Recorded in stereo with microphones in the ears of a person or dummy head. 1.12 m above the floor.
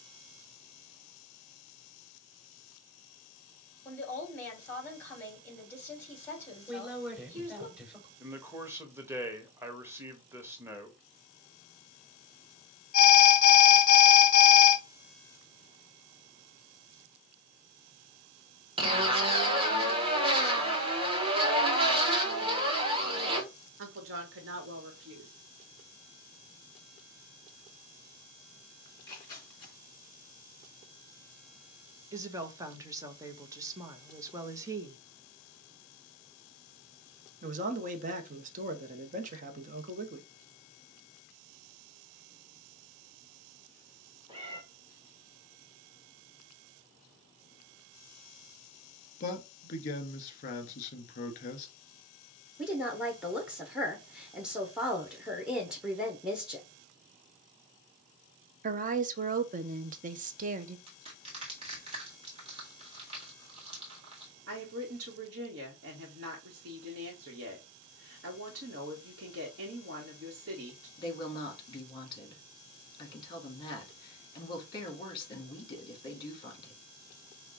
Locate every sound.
3.9 s a woman speaking: 15° left (ahead or behind), 3 m
6.7 s a woman speaking: 5° right (ahead or behind), 3.5 m
8.2 s a man speaking: 10° right (ahead or behind), 1.0 m
12.9 s an alarm: 50° left (ahead or behind), 1.0 m
18.8 s a zipper: 25° right (ahead or behind), 1.4 m
23.8 s a woman speaking: 60° right (ahead or behind), 1.4 m
28.9 s tearing paper: 25° left (ahead or behind), 3 m
32.1 s a woman speaking: 20° right (ahead or behind), 0.9 m
37.4 s a man speaking: 40° right (ahead or behind), 0.9 m
44.3 s a cat meowing: 25° right (ahead or behind), 1.7 m
49.2 s a man speaking: 40° left (ahead or behind), 1.4 m
52.6 s a woman speaking: 5° right (ahead or behind), 0.8 m
58.6 s a woman speaking: 40° right (ahead or behind), 0.6 m
60.9 s crushing: 30° right (ahead or behind), 1.8 m
64.5 s a woman speaking: 55° right (ahead or behind), 1.4 m
71.0 s a woman speaking: 25° left (ahead or behind), 2 m